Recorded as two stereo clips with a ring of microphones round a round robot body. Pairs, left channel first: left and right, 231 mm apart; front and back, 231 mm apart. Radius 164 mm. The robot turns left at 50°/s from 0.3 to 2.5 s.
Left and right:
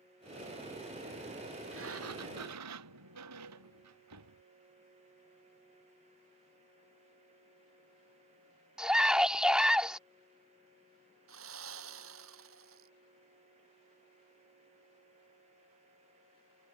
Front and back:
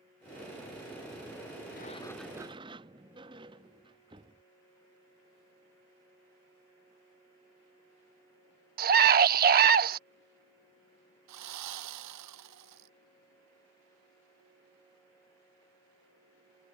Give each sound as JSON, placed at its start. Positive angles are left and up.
{"t": 1.7, "sound": "a sliding door", "azimuth_deg": -65}
{"t": 4.2, "sound": "a door slam", "azimuth_deg": -145}
{"t": 8.8, "sound": "a scream", "azimuth_deg": -175}
{"t": 11.3, "sound": "sawing", "azimuth_deg": -145}